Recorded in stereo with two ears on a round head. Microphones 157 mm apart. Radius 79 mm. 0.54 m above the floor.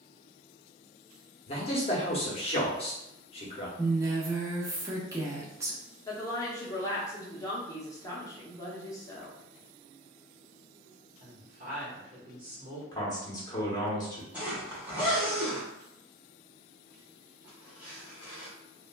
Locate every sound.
1.5 s a man speaking: 30° left (ahead or behind), 0.8 m
3.8 s a woman speaking: 15° right (ahead or behind), 0.7 m
6.1 s a woman speaking: 20° left (ahead or behind), 0.7 m
11.2 s a woman speaking: 50° right (ahead or behind), 1.1 m
12.9 s a man speaking: 20° left (ahead or behind), 0.9 m
14.3 s a zipper: 10° right (ahead or behind), 1.4 m